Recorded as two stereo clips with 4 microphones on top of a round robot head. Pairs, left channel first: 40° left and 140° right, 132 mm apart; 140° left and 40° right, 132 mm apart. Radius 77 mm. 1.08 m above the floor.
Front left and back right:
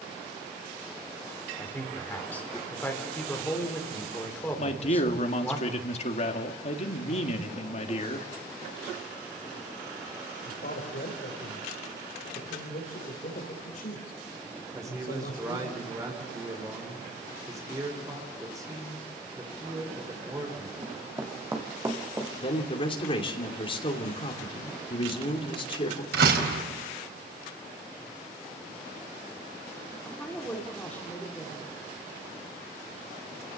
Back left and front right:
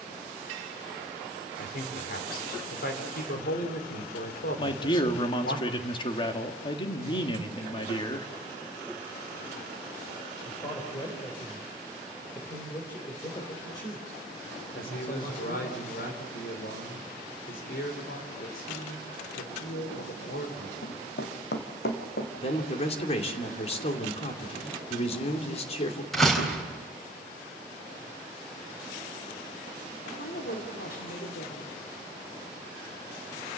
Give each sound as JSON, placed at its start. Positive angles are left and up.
{"t": 1.6, "sound": "a man speaking", "azimuth_deg": 120, "distance_m": 3.5}
{"t": 4.6, "sound": "a man speaking", "azimuth_deg": 85, "distance_m": 2.0}
{"t": 10.4, "sound": "a man speaking", "azimuth_deg": 75, "distance_m": 4.5}
{"t": 14.7, "sound": "a man speaking", "azimuth_deg": 155, "distance_m": 5.0}
{"t": 20.8, "sound": "running footsteps", "azimuth_deg": 155, "distance_m": 1.8}
{"t": 22.4, "sound": "a man speaking", "azimuth_deg": 95, "distance_m": 3.0}
{"t": 26.1, "sound": "a door slam", "azimuth_deg": -135, "distance_m": 4.0}
{"t": 30.1, "sound": "a woman speaking", "azimuth_deg": 120, "distance_m": 3.0}